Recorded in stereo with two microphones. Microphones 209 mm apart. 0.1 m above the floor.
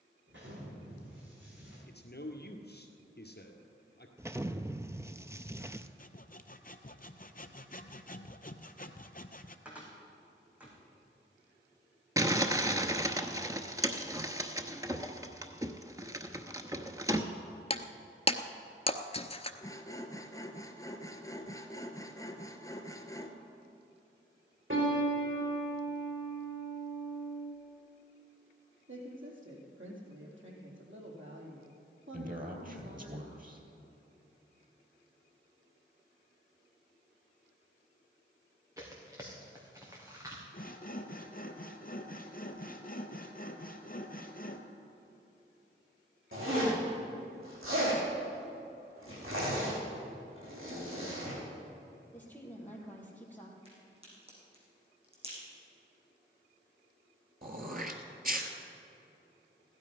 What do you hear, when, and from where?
0.3 s an explosion: 65° right (ahead or behind), 5.5 m
1.9 s a man speaking: 55° left (ahead or behind), 1.9 m
4.2 s an explosion: 15° right (ahead or behind), 0.5 m
6.0 s sawing: 45° left (ahead or behind), 0.7 m
9.7 s a cupboard door: 5° right (ahead or behind), 3.5 m
12.2 s crumpling: 15° right (ahead or behind), 0.8 m
17.7 s breaking glass: 30° left (ahead or behind), 0.7 m
19.6 s sawing: 15° left (ahead or behind), 1.1 m
24.7 s a piano: 70° right (ahead or behind), 4 m
28.9 s a woman speaking: 70° right (ahead or behind), 4 m
32.1 s a man speaking: 40° right (ahead or behind), 2.5 m
38.8 s tearing paper: 15° right (ahead or behind), 3 m
40.5 s sawing: 45° left (ahead or behind), 1.2 m
46.3 s a zipper: 75° right (ahead or behind), 5.5 m
52.1 s a woman speaking: 10° left (ahead or behind), 2.5 m
53.6 s a crack: 30° right (ahead or behind), 5 m
57.4 s throat clearing: 45° right (ahead or behind), 1.5 m